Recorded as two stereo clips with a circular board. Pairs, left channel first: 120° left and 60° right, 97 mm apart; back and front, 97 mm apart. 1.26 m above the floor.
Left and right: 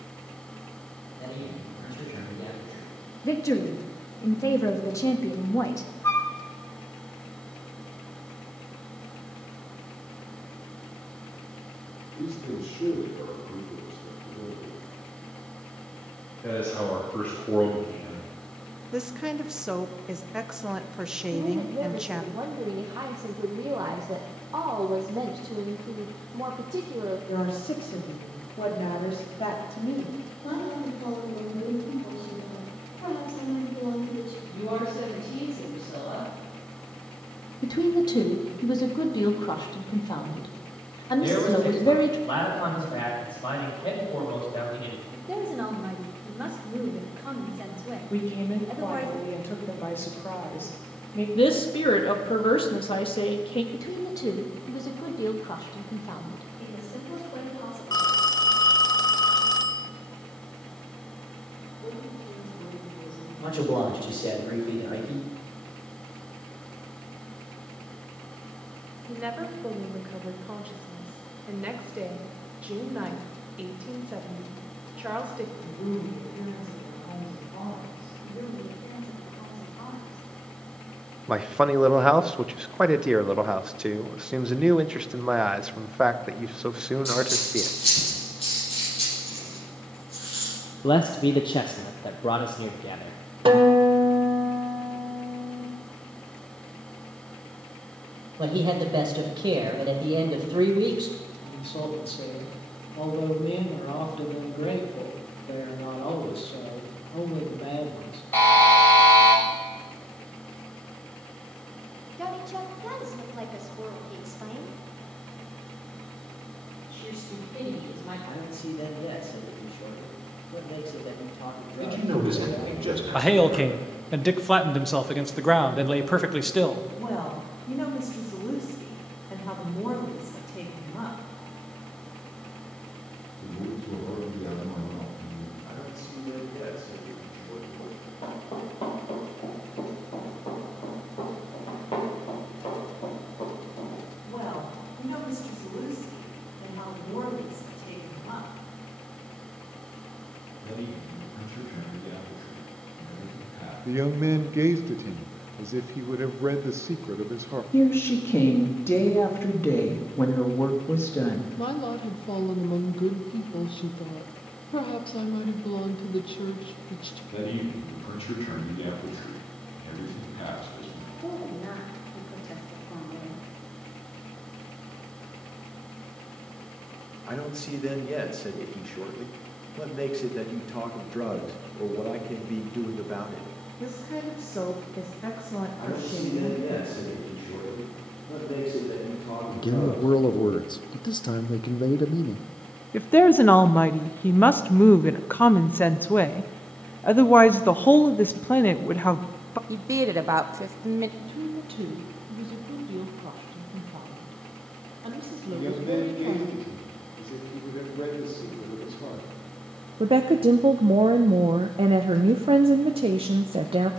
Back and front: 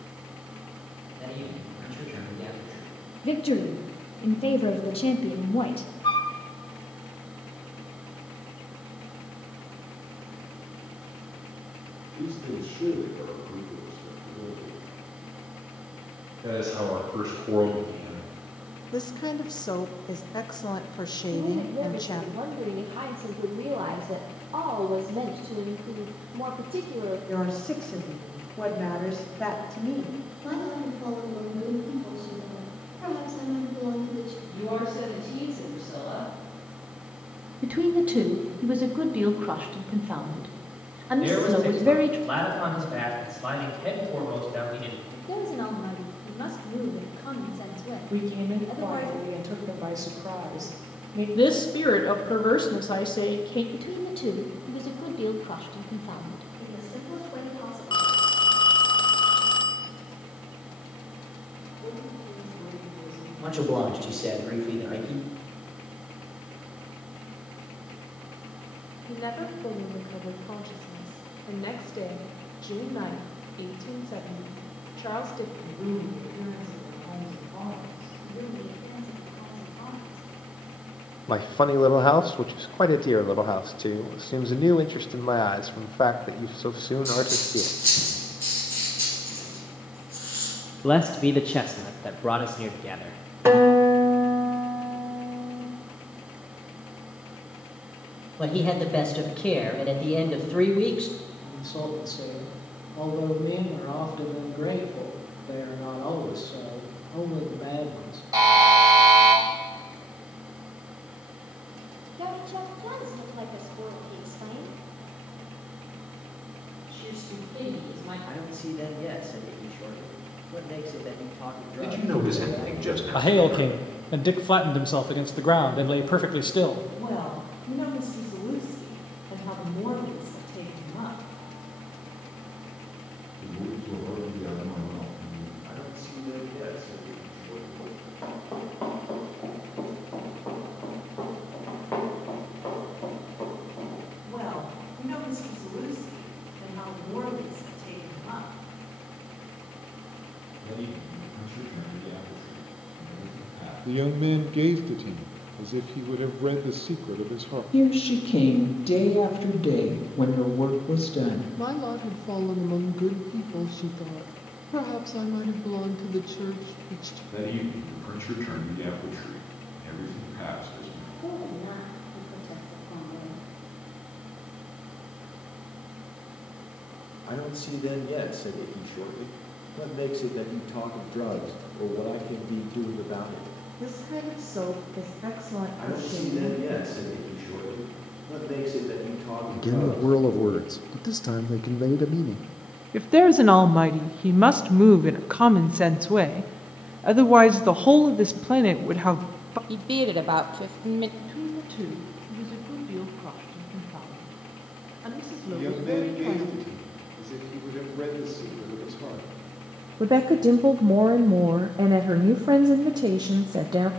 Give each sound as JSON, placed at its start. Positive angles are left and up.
{"t": 1.2, "sound": "a man speaking", "azimuth_deg": 80, "distance_m": 5.5}
{"t": 3.2, "sound": "a woman speaking", "azimuth_deg": 175, "distance_m": 1.3}
{"t": 6.0, "sound": "a flute", "azimuth_deg": 175, "distance_m": 1.4}
{"t": 12.2, "sound": "a man speaking", "azimuth_deg": 115, "distance_m": 7.5}
{"t": 16.4, "sound": "a man speaking", "azimuth_deg": 45, "distance_m": 2.5}
{"t": 18.9, "sound": "a woman speaking", "azimuth_deg": -140, "distance_m": 0.9}
{"t": 21.3, "sound": "a woman speaking", "azimuth_deg": -10, "distance_m": 1.3}
{"t": 27.3, "sound": "a woman speaking", "azimuth_deg": 100, "distance_m": 2.5}
{"t": 30.4, "sound": "a woman speaking", "azimuth_deg": 95, "distance_m": 5.5}
{"t": 34.5, "sound": "a woman speaking", "azimuth_deg": 130, "distance_m": 7.0}
{"t": 37.6, "sound": "a woman speaking", "azimuth_deg": 75, "distance_m": 1.8}
{"t": 41.2, "sound": "a man speaking", "azimuth_deg": 85, "distance_m": 6.5}
{"t": 45.1, "sound": "a woman speaking", "azimuth_deg": -145, "distance_m": 1.9}
{"t": 48.1, "sound": "a woman speaking", "azimuth_deg": 50, "distance_m": 2.5}
{"t": 51.4, "sound": "a woman speaking", "azimuth_deg": 145, "distance_m": 1.5}
{"t": 53.7, "sound": "a woman speaking", "azimuth_deg": 170, "distance_m": 1.9}
{"t": 56.6, "sound": "a woman speaking", "azimuth_deg": 125, "distance_m": 6.0}
{"t": 57.9, "sound": "a phone ringing", "azimuth_deg": 160, "distance_m": 0.6}
{"t": 61.8, "sound": "a woman speaking", "azimuth_deg": 155, "distance_m": 4.5}
{"t": 63.4, "sound": "a man speaking", "azimuth_deg": 85, "distance_m": 4.5}
{"t": 69.1, "sound": "a woman speaking", "azimuth_deg": -135, "distance_m": 2.0}
{"t": 75.6, "sound": "a woman speaking", "azimuth_deg": 105, "distance_m": 3.5}
{"t": 78.2, "sound": "a woman speaking", "azimuth_deg": 165, "distance_m": 5.0}
{"t": 81.3, "sound": "a man speaking", "azimuth_deg": -140, "distance_m": 0.7}
{"t": 87.0, "sound": "a dropped coin", "azimuth_deg": 120, "distance_m": 8.5}
{"t": 90.8, "sound": "a man speaking", "azimuth_deg": 105, "distance_m": 0.6}
{"t": 93.5, "sound": "a guitar", "azimuth_deg": -60, "distance_m": 1.6}
{"t": 98.4, "sound": "a man speaking", "azimuth_deg": -95, "distance_m": 2.0}
{"t": 101.4, "sound": "a man speaking", "azimuth_deg": 135, "distance_m": 2.5}
{"t": 108.3, "sound": "a buzzer", "azimuth_deg": 50, "distance_m": 3.0}
{"t": 112.2, "sound": "a woman speaking", "azimuth_deg": 30, "distance_m": 2.5}
{"t": 116.9, "sound": "a woman speaking", "azimuth_deg": 35, "distance_m": 3.5}
{"t": 118.3, "sound": "a man speaking", "azimuth_deg": 105, "distance_m": 2.5}
{"t": 121.8, "sound": "a man speaking", "azimuth_deg": -40, "distance_m": 2.5}
{"t": 123.1, "sound": "a man speaking", "azimuth_deg": -155, "distance_m": 1.1}
{"t": 126.9, "sound": "a woman speaking", "azimuth_deg": 180, "distance_m": 2.0}
{"t": 133.4, "sound": "a man speaking", "azimuth_deg": 110, "distance_m": 3.5}
{"t": 135.7, "sound": "a man speaking", "azimuth_deg": 65, "distance_m": 5.5}
{"t": 137.8, "sound": "running footsteps", "azimuth_deg": 105, "distance_m": 7.5}
{"t": 144.2, "sound": "a woman speaking", "azimuth_deg": 110, "distance_m": 5.5}
{"t": 150.6, "sound": "a man speaking", "azimuth_deg": 170, "distance_m": 7.0}
{"t": 153.8, "sound": "a man speaking", "azimuth_deg": 0, "distance_m": 0.7}
{"t": 157.7, "sound": "a woman speaking", "azimuth_deg": -175, "distance_m": 1.6}
{"t": 161.6, "sound": "a woman speaking", "azimuth_deg": 135, "distance_m": 1.1}
{"t": 167.3, "sound": "a man speaking", "azimuth_deg": 115, "distance_m": 2.5}
{"t": 171.2, "sound": "a woman speaking", "azimuth_deg": 180, "distance_m": 3.0}
{"t": 177.3, "sound": "a man speaking", "azimuth_deg": -155, "distance_m": 1.6}
{"t": 183.8, "sound": "a woman speaking", "azimuth_deg": 55, "distance_m": 1.4}
{"t": 185.8, "sound": "a man speaking", "azimuth_deg": 95, "distance_m": 3.0}
{"t": 189.5, "sound": "a man speaking", "azimuth_deg": 145, "distance_m": 0.6}
{"t": 192.9, "sound": "a woman speaking", "azimuth_deg": 65, "distance_m": 0.5}
{"t": 199.7, "sound": "a woman speaking", "azimuth_deg": -5, "distance_m": 0.7}
{"t": 201.2, "sound": "a woman speaking", "azimuth_deg": -75, "distance_m": 1.4}
{"t": 205.5, "sound": "a man speaking", "azimuth_deg": 95, "distance_m": 3.5}
{"t": 210.0, "sound": "a woman speaking", "azimuth_deg": -45, "distance_m": 0.6}